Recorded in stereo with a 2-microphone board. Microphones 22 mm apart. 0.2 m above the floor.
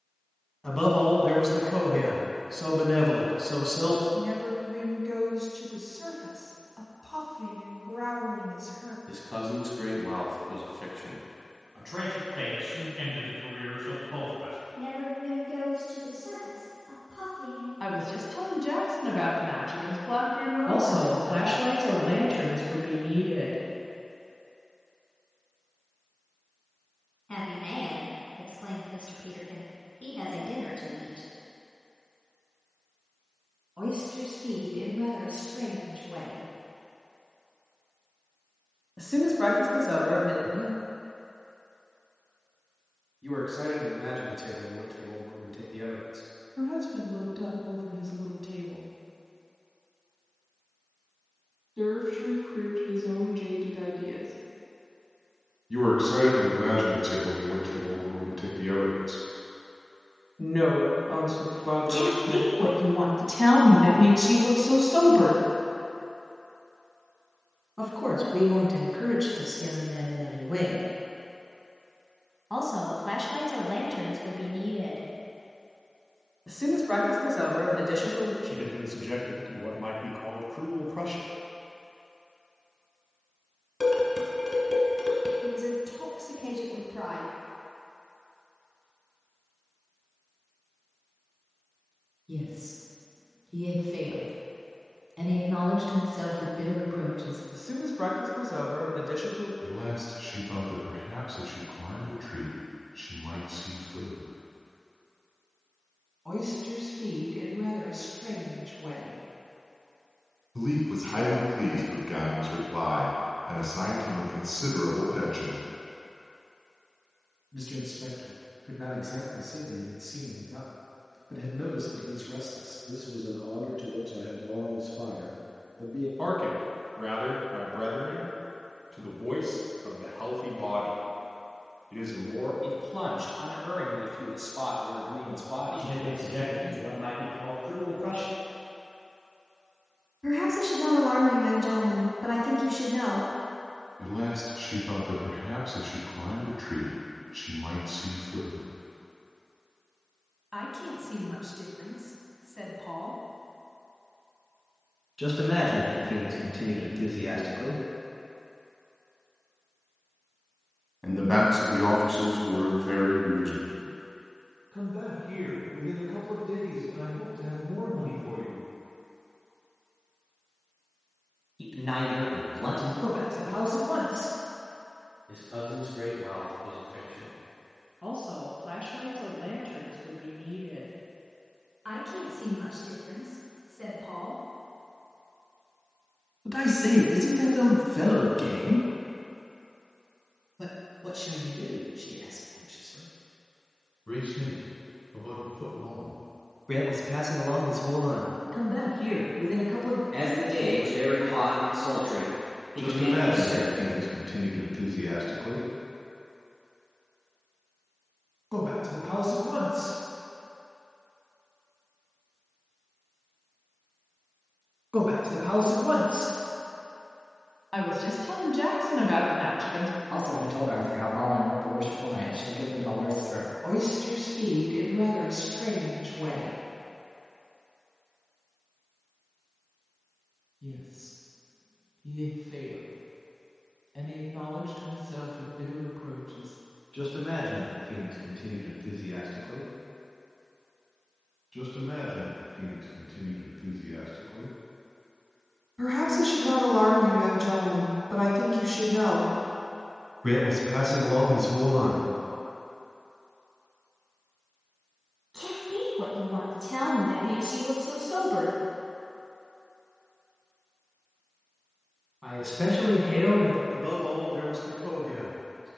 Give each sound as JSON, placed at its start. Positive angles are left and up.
{"t": 0.6, "sound": "a man speaking", "side_deg": 25, "distance_m": 1.2}
{"t": 4.1, "sound": "a woman speaking", "side_deg": -10, "distance_m": 1.1}
{"t": 9.1, "sound": "a man speaking", "side_deg": -15, "distance_m": 1.0}
{"t": 11.8, "sound": "a man speaking", "side_deg": 0, "distance_m": 1.4}
{"t": 14.7, "sound": "a woman speaking", "side_deg": -15, "distance_m": 1.9}
{"t": 17.8, "sound": "a woman speaking", "side_deg": 10, "distance_m": 1.3}
{"t": 20.7, "sound": "a woman speaking", "side_deg": -35, "distance_m": 1.8}
{"t": 27.3, "sound": "a woman speaking", "side_deg": 50, "distance_m": 1.6}
{"t": 33.8, "sound": "a woman speaking", "side_deg": -55, "distance_m": 2.0}
{"t": 39.0, "sound": "a woman speaking", "side_deg": -5, "distance_m": 1.1}
{"t": 40.5, "sound": "breathing", "side_deg": -60, "distance_m": 0.6}
{"t": 43.2, "sound": "a man speaking", "side_deg": 25, "distance_m": 1.5}
{"t": 46.6, "sound": "a woman speaking", "side_deg": -5, "distance_m": 1.0}
{"t": 51.8, "sound": "a woman speaking", "side_deg": 30, "distance_m": 1.3}
{"t": 55.7, "sound": "a man speaking", "side_deg": -15, "distance_m": 1.4}
{"t": 60.4, "sound": "a woman speaking", "side_deg": 20, "distance_m": 1.2}
{"t": 61.9, "sound": "a woman speaking", "side_deg": 20, "distance_m": 1.1}
{"t": 67.8, "sound": "a woman speaking", "side_deg": 5, "distance_m": 1.6}
{"t": 72.5, "sound": "a woman speaking", "side_deg": -20, "distance_m": 1.1}
{"t": 76.5, "sound": "a woman speaking", "side_deg": 15, "distance_m": 1.1}
{"t": 78.4, "sound": "a man speaking", "side_deg": 15, "distance_m": 1.1}
{"t": 83.8, "sound": "dishes clattering", "side_deg": 20, "distance_m": 1.2}
{"t": 85.4, "sound": "a woman speaking", "side_deg": -5, "distance_m": 1.0}
{"t": 92.3, "sound": "a woman speaking", "side_deg": -35, "distance_m": 1.8}
{"t": 97.5, "sound": "a woman speaking", "side_deg": 5, "distance_m": 1.0}
{"t": 99.6, "sound": "a man speaking", "side_deg": 15, "distance_m": 1.4}
{"t": 106.2, "sound": "a woman speaking", "side_deg": 20, "distance_m": 1.8}
{"t": 110.5, "sound": "a man speaking", "side_deg": -30, "distance_m": 1.6}
{"t": 117.5, "sound": "a man speaking", "side_deg": 25, "distance_m": 1.0}
{"t": 122.9, "sound": "a man speaking", "side_deg": -25, "distance_m": 1.1}
{"t": 126.2, "sound": "a man speaking", "side_deg": -20, "distance_m": 1.3}
{"t": 132.6, "sound": "a man speaking", "side_deg": -25, "distance_m": 1.3}
{"t": 135.8, "sound": "a man speaking", "side_deg": 60, "distance_m": 1.7}
{"t": 140.2, "sound": "a woman speaking", "side_deg": 15, "distance_m": 1.0}
{"t": 144.0, "sound": "a man speaking", "side_deg": 25, "distance_m": 1.4}
{"t": 150.5, "sound": "a woman speaking", "side_deg": -5, "distance_m": 1.1}
{"t": 155.2, "sound": "a man speaking", "side_deg": 20, "distance_m": 1.8}
{"t": 161.0, "sound": "a man speaking", "side_deg": -5, "distance_m": 1.0}
{"t": 164.7, "sound": "a man speaking", "side_deg": -40, "distance_m": 1.6}
{"t": 171.6, "sound": "a man speaking", "side_deg": 0, "distance_m": 1.1}
{"t": 173.0, "sound": "a man speaking", "side_deg": -45, "distance_m": 1.9}
{"t": 175.3, "sound": "a man speaking", "side_deg": -65, "distance_m": 2.0}
{"t": 178.0, "sound": "a woman speaking", "side_deg": -60, "distance_m": 1.9}
{"t": 181.8, "sound": "a woman speaking", "side_deg": -35, "distance_m": 2.0}
{"t": 186.4, "sound": "a man speaking", "side_deg": 20, "distance_m": 1.0}
{"t": 190.6, "sound": "a man speaking", "side_deg": 5, "distance_m": 1.6}
{"t": 194.1, "sound": "a man speaking", "side_deg": 50, "distance_m": 2.0}
{"t": 196.7, "sound": "a man speaking", "side_deg": 10, "distance_m": 1.3}
{"t": 198.5, "sound": "a man speaking", "side_deg": 35, "distance_m": 1.2}
{"t": 200.1, "sound": "a man speaking", "side_deg": -25, "distance_m": 1.4}
{"t": 202.8, "sound": "a man speaking", "side_deg": -25, "distance_m": 1.5}
{"t": 208.5, "sound": "a man speaking", "side_deg": 5, "distance_m": 1.4}
{"t": 214.9, "sound": "a man speaking", "side_deg": -50, "distance_m": 1.6}
{"t": 217.7, "sound": "a woman speaking", "side_deg": 20, "distance_m": 1.1}
{"t": 220.1, "sound": "a man speaking", "side_deg": 35, "distance_m": 1.6}
{"t": 223.6, "sound": "a woman speaking", "side_deg": 25, "distance_m": 1.9}
{"t": 230.6, "sound": "a woman speaking", "side_deg": 15, "distance_m": 1.2}
{"t": 236.9, "sound": "a man speaking", "side_deg": 40, "distance_m": 2.0}
{"t": 241.5, "sound": "a man speaking", "side_deg": 10, "distance_m": 1.2}
{"t": 245.8, "sound": "a woman speaking", "side_deg": -10, "distance_m": 1.5}
{"t": 250.2, "sound": "a man speaking", "side_deg": -10, "distance_m": 1.4}
{"t": 255.3, "sound": "a woman speaking", "side_deg": -30, "distance_m": 1.2}
{"t": 262.2, "sound": "a man speaking", "side_deg": 0, "distance_m": 1.7}
{"t": 263.7, "sound": "a man speaking", "side_deg": 15, "distance_m": 1.1}